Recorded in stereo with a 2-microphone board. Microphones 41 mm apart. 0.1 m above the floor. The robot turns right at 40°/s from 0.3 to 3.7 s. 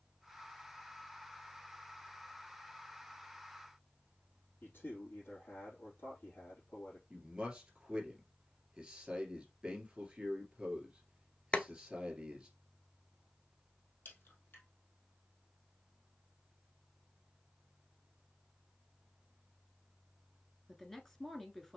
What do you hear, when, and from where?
4.6 s a man speaking: 60° left (ahead or behind), 3 m
7.1 s a man speaking: 20° right (ahead or behind), 2 m
11.5 s boiling: 30° left (ahead or behind), 0.7 m
14.1 s a crack: 65° left (ahead or behind), 3 m
20.7 s a woman speaking: 10° left (ahead or behind), 1.1 m